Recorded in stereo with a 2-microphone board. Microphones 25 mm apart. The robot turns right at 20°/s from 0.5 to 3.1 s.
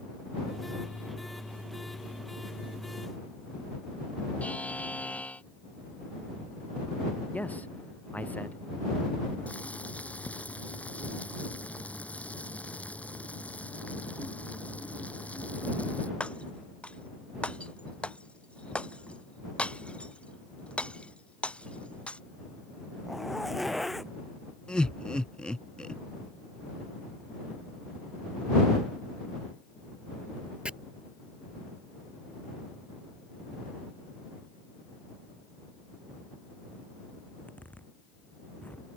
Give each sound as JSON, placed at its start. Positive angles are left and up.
{"t": 4.4, "sound": "a buzzer", "side_deg": 60}
{"t": 7.3, "sound": "a man speaking", "side_deg": 75}
{"t": 9.5, "sound": "boiling", "side_deg": 60}
{"t": 16.2, "sound": "breaking glass", "side_deg": 40}
{"t": 23.1, "sound": "a zipper", "side_deg": -10}
{"t": 24.7, "sound": "laughter", "side_deg": 30}
{"t": 30.6, "sound": "chopping", "side_deg": -45}
{"t": 37.3, "sound": "a zipper", "side_deg": 75}